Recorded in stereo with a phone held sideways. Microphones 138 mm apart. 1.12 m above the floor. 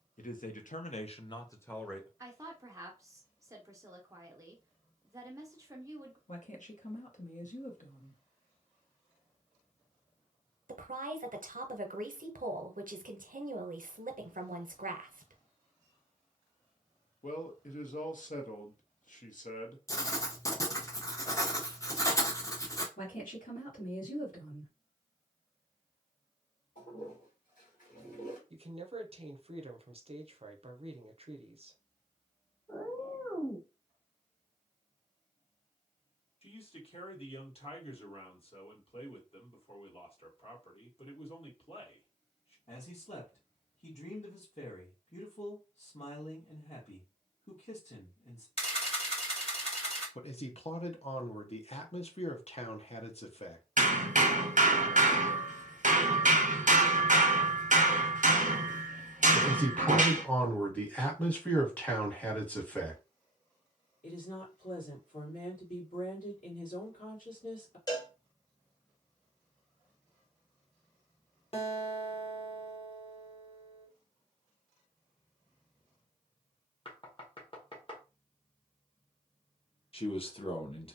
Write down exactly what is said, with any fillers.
It is a determination not to tolerate... I thought perhaps, said Priscilla quietly, that a message from you would... Why can't she come out to me as you have done? The prize at the top of a greasy pole which is continually slipping from one's grasp. Well, it is all settled, she said. Why can't she come out to me as you have done? You can never attain freedom from stage fright by reading a treatise. She used to carry the young tigers around so and play with them before we lost our property, but it was only play. As he slept, he dreamed of his fairy, beautiful, smiling, and happy, who kissed him and... But as he plodded onward, the atmosphere of town had its effect. As he plodded onward, the atmosphere of town had its effect. It is not pleasant for a man to be branded in his own consciousness. She was thrown into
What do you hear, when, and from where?
0.2 s a man speaking: 70° left (ahead or behind), 0.7 m; by 2.1 s centre (ahead or behind), 0.7 m
2.2 s a woman speaking: 25° right (ahead or behind), 0.7 m
6.3 s a woman speaking: 60° left (ahead or behind), 0.8 m
10.7 s a woman speaking: 80° right, 0.6 m
17.2 s a man speaking: 70° left (ahead or behind), 0.7 m
19.9 s writing: 25° left (ahead or behind), 0.6 m
23.0 s a woman speaking: 75° left (ahead or behind), 1.6 m
26.8 s a toilet flushing: 75° left (ahead or behind), 1.6 m
28.5 s a man speaking: 45° right (ahead or behind), 0.6 m
32.7 s a cat meowing: 20° left (ahead or behind), 1.2 m
36.4 s a man speaking: 45° left (ahead or behind), 1.0 m
42.7 s a man speaking: 55° left (ahead or behind), 1.2 m
48.6 s a camera shutter: 45° left (ahead or behind), 1.7 m
50.1 s a man speaking: 50° left (ahead or behind), 0.6 m
53.8 s hammering: 65° right (ahead or behind), 0.7 m
59.3 s a man speaking: 10° left (ahead or behind), 1.1 m
64.0 s a woman speaking: 70° left (ahead or behind), 1.7 m
67.9 s a cowbell: 25° left (ahead or behind), 1.0 m
71.5 s a guitar: 45° left (ahead or behind), 0.8 m
76.8 s knocking: 40° left (ahead or behind), 0.8 m
79.9 s a man speaking: 45° left (ahead or behind), 0.7 m